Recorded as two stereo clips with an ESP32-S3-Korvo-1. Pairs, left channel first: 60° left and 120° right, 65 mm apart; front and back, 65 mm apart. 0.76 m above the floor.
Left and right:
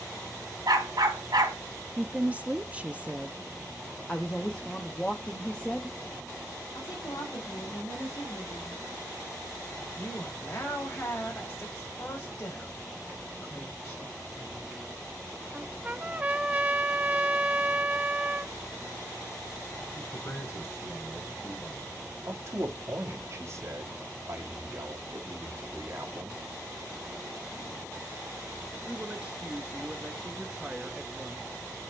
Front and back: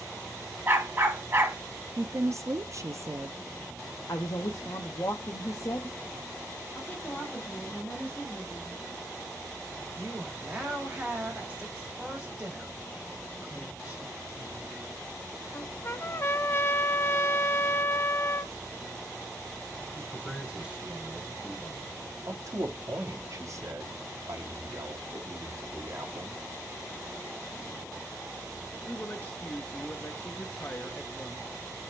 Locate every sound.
0.7 s a dog barking: 125° right, 1.9 m
2.0 s a woman speaking: 175° left, 0.6 m
4.1 s a woman speaking: 10° right, 0.9 m
6.8 s a woman speaking: 65° left, 3 m
10.0 s a woman speaking: 105° left, 3.5 m
15.5 s a trumpet: 50° right, 0.5 m
19.9 s a man speaking: 105° left, 5.5 m
22.3 s a man speaking: 155° right, 1.9 m
28.9 s a woman speaking: 50° right, 0.9 m